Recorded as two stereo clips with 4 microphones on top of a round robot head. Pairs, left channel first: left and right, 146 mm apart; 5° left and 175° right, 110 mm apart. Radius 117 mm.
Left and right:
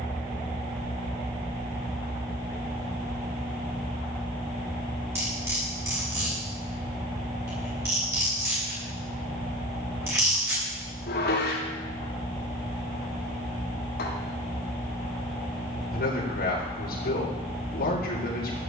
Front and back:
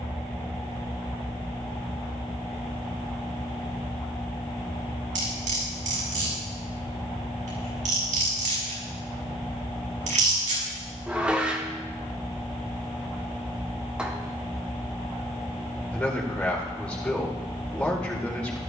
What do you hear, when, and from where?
5.2 s cutlery clinking: 165° right, 7 m
11.1 s dishes clattering: 105° left, 2 m
15.9 s a man speaking: 85° left, 4 m